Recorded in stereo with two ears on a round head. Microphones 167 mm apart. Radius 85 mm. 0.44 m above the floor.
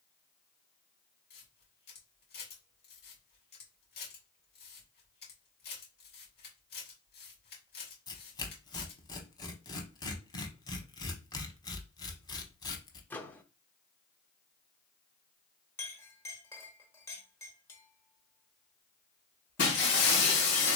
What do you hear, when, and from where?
1.3 s a camera shutter: 55° left (ahead or behind), 2.5 m
8.1 s tearing paper: 20° left (ahead or behind), 0.9 m
13.1 s a microwave: 10° left (ahead or behind), 0.5 m
15.8 s a clink: 15° left (ahead or behind), 1.3 m
19.6 s breaking glass: 70° left (ahead or behind), 2 m